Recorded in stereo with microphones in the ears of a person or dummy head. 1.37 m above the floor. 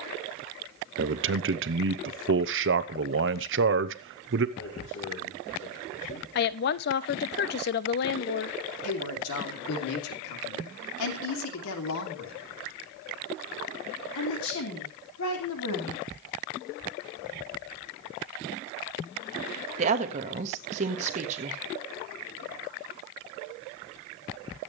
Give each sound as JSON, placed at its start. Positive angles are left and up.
{"t": 1.0, "sound": "a man speaking", "side_deg": -55, "distance_m": 0.8}
{"t": 4.6, "sound": "tearing paper", "side_deg": 70, "distance_m": 7.5}
{"t": 6.3, "sound": "a woman speaking", "side_deg": 50, "distance_m": 0.7}
{"t": 8.8, "sound": "a woman speaking", "side_deg": 75, "distance_m": 3.0}
{"t": 14.2, "sound": "a woman speaking", "side_deg": 70, "distance_m": 4.0}
{"t": 19.8, "sound": "a woman speaking", "side_deg": -40, "distance_m": 1.6}